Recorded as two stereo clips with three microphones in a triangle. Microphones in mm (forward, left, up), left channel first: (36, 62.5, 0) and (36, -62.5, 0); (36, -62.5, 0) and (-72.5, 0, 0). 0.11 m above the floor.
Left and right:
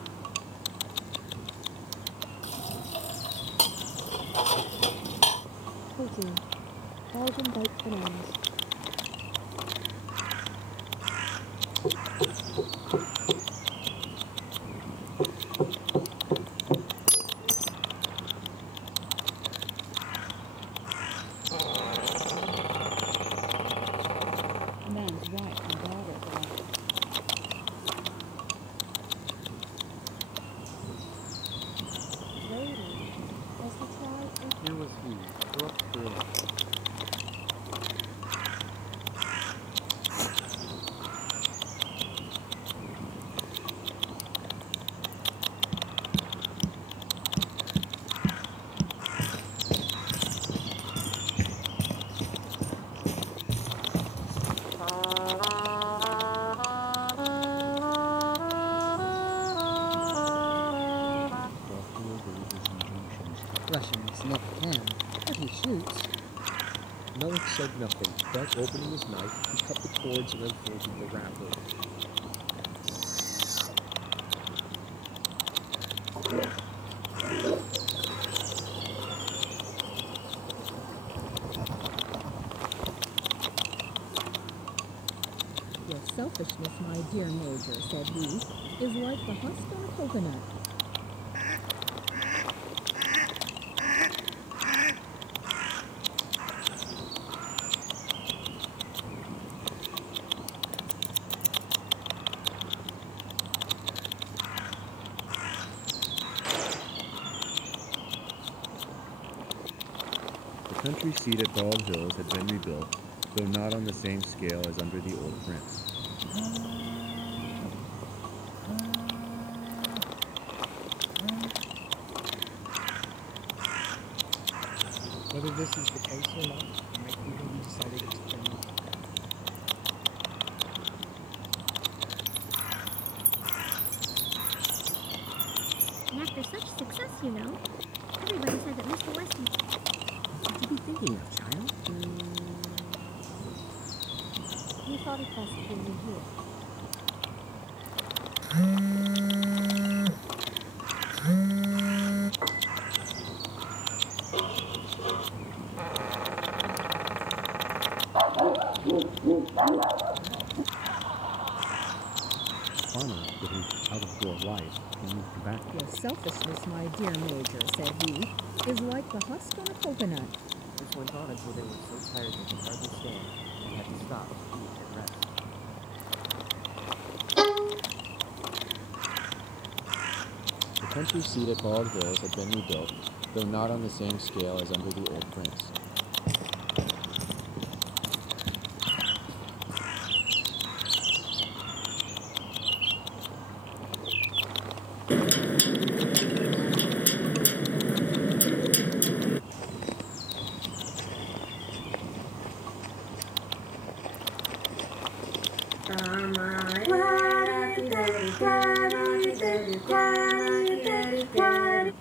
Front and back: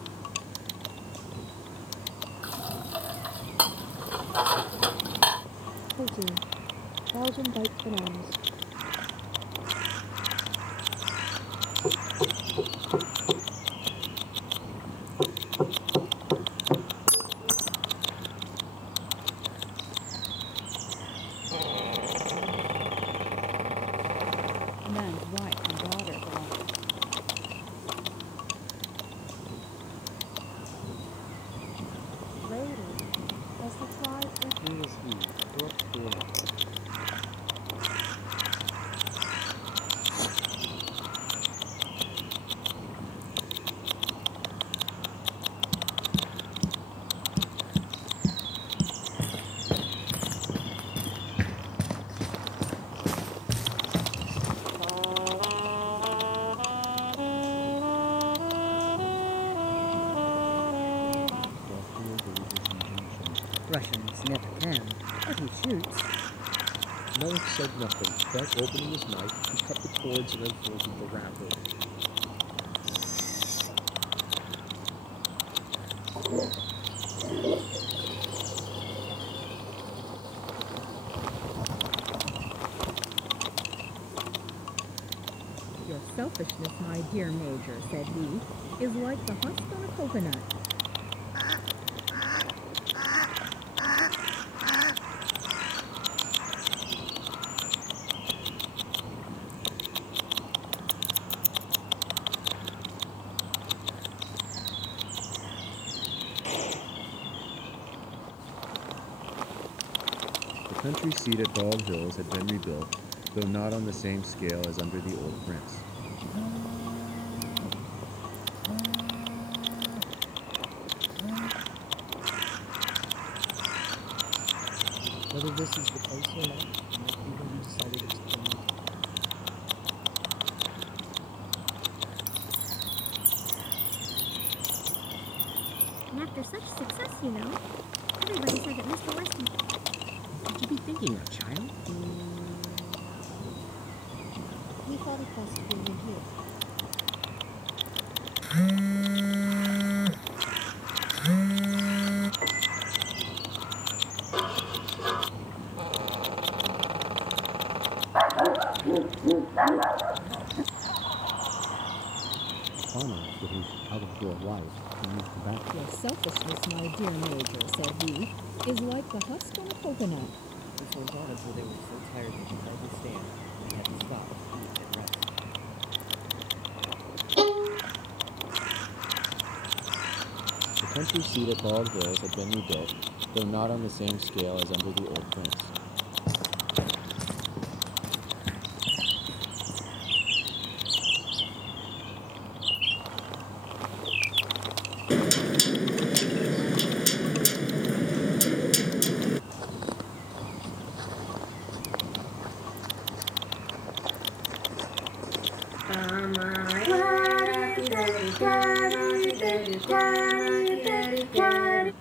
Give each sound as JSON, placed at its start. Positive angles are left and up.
{"t": 2.4, "sound": "dishes clattering", "azimuth_deg": 75}
{"t": 6.0, "sound": "a woman speaking", "azimuth_deg": 100}
{"t": 11.8, "sound": "knocking", "azimuth_deg": 60}
{"t": 17.1, "sound": "breaking glass", "azimuth_deg": 80}
{"t": 21.5, "sound": "a squeak", "azimuth_deg": 125}
{"t": 24.9, "sound": "a woman speaking", "azimuth_deg": -100}
{"t": 32.4, "sound": "a woman speaking", "azimuth_deg": -100}
{"t": 34.6, "sound": "a man speaking", "azimuth_deg": -15}
{"t": 36.3, "sound": "a camera shutter", "azimuth_deg": 30}
{"t": 40.1, "sound": "a whoosh", "azimuth_deg": 25}
{"t": 45.7, "sound": "tapping", "azimuth_deg": -170}
{"t": 49.2, "sound": "footsteps", "azimuth_deg": 75}
{"t": 54.8, "sound": "a trumpet", "azimuth_deg": 145}
{"t": 61.6, "sound": "a man speaking", "azimuth_deg": 170}
{"t": 63.7, "sound": "a man speaking", "azimuth_deg": 90}
{"t": 67.1, "sound": "a man speaking", "azimuth_deg": -60}
{"t": 72.8, "sound": "a zipper", "azimuth_deg": -30}
{"t": 76.2, "sound": "a toilet flushing", "azimuth_deg": -155}
{"t": 81.1, "sound": "writing", "azimuth_deg": -150}
{"t": 85.9, "sound": "a woman speaking", "azimuth_deg": 80}
{"t": 91.3, "sound": "a scream", "azimuth_deg": -85}
{"t": 100.7, "sound": "scissors", "azimuth_deg": 175}
{"t": 106.4, "sound": "a gunshot", "azimuth_deg": -5}
{"t": 110.7, "sound": "a man speaking", "azimuth_deg": -155}
{"t": 116.2, "sound": "a phone buzzing", "azimuth_deg": 20}
{"t": 125.3, "sound": "a man speaking", "azimuth_deg": -175}
{"t": 132.3, "sound": "keys jangling", "azimuth_deg": -155}
{"t": 136.1, "sound": "a woman speaking", "azimuth_deg": -155}
{"t": 138.5, "sound": "a pop", "azimuth_deg": -170}
{"t": 140.3, "sound": "a woman speaking", "azimuth_deg": 50}
{"t": 141.9, "sound": "a guitar", "azimuth_deg": -40}
{"t": 144.9, "sound": "a woman speaking", "azimuth_deg": -15}
{"t": 148.4, "sound": "a phone buzzing", "azimuth_deg": -115}
{"t": 152.4, "sound": "a piano", "azimuth_deg": -35}
{"t": 154.3, "sound": "dishes clattering", "azimuth_deg": 60}
{"t": 155.8, "sound": "a squeak", "azimuth_deg": -165}
{"t": 158.2, "sound": "a dog barking", "azimuth_deg": -130}
{"t": 160.7, "sound": "laughter", "azimuth_deg": -60}
{"t": 162.8, "sound": "a man speaking", "azimuth_deg": -165}
{"t": 165.7, "sound": "a woman speaking", "azimuth_deg": -30}
{"t": 170.8, "sound": "a man speaking", "azimuth_deg": 150}
{"t": 177.4, "sound": "a violin", "azimuth_deg": -175}
{"t": 180.8, "sound": "a man speaking", "azimuth_deg": 125}
{"t": 186.3, "sound": "footsteps", "azimuth_deg": -90}
{"t": 188.8, "sound": "a bird", "azimuth_deg": 60}
{"t": 195.1, "sound": "knocking", "azimuth_deg": 50}
{"t": 199.5, "sound": "footsteps", "azimuth_deg": 100}
{"t": 205.9, "sound": "singing", "azimuth_deg": 35}